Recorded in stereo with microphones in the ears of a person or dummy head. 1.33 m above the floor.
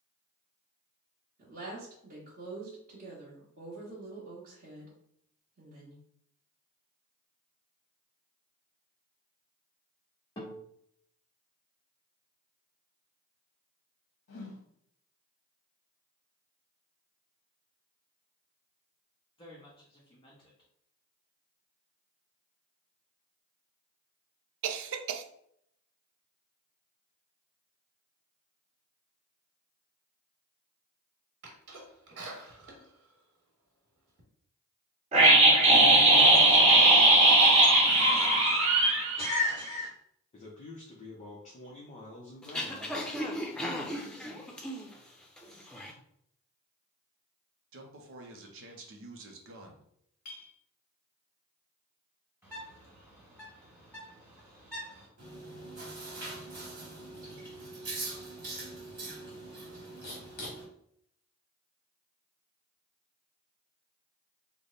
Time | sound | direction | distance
1.4 | a woman speaking | 50° right (ahead or behind) | 1.2 m
10.4 | a guitar | 25° left (ahead or behind) | 1.5 m
14.3 | a whoosh | 55° left (ahead or behind) | 1.1 m
19.4 | a woman speaking | 25° left (ahead or behind) | 1.0 m
24.6 | a cough | 70° right (ahead or behind) | 0.5 m
31.4 | a sneeze | 70° right (ahead or behind) | 1.6 m
35.1 | a scream | 40° right (ahead or behind) | 1.2 m
40.3 | a man speaking | 35° left (ahead or behind) | 0.7 m
42.4 | throat clearing | 5° left (ahead or behind) | 0.5 m
47.7 | a man speaking | 55° right (ahead or behind) | 0.6 m
50.2 | a clink | 55° left (ahead or behind) | 1.0 m
52.4 | a bird | 15° right (ahead or behind) | 1.5 m
55.2 | chewing | 40° right (ahead or behind) | 1.3 m
60.0 | writing | 50° left (ahead or behind) | 1.7 m